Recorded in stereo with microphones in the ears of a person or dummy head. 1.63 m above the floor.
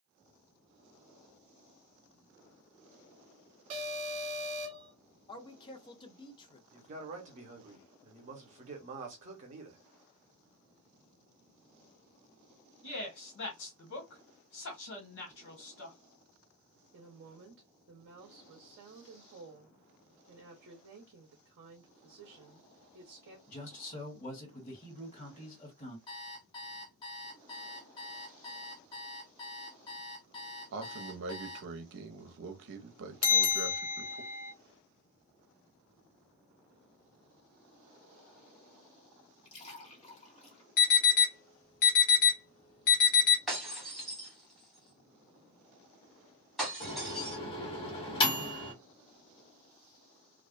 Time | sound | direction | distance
3.7 | an alarm | 35° right (ahead or behind) | 1.3 m
5.3 | a man speaking | 25° left (ahead or behind) | 0.7 m
6.7 | a man speaking | 35° right (ahead or behind) | 0.8 m
12.8 | a woman speaking | 65° left (ahead or behind) | 1.4 m
16.9 | a woman speaking | 55° right (ahead or behind) | 0.6 m
23.5 | a man speaking | 45° left (ahead or behind) | 1.6 m
26.1 | an alarm clock | 30° left (ahead or behind) | 1.5 m
30.7 | a man speaking | 65° right (ahead or behind) | 0.7 m
33.2 | a bell | 65° left (ahead or behind) | 0.6 m
39.5 | a splash | 35° left (ahead or behind) | 1.3 m
40.8 | an alarm | 40° left (ahead or behind) | 0.9 m
43.5 | breaking glass | centre (ahead or behind) | 1.0 m
46.8 | a microwave | 30° left (ahead or behind) | 1.6 m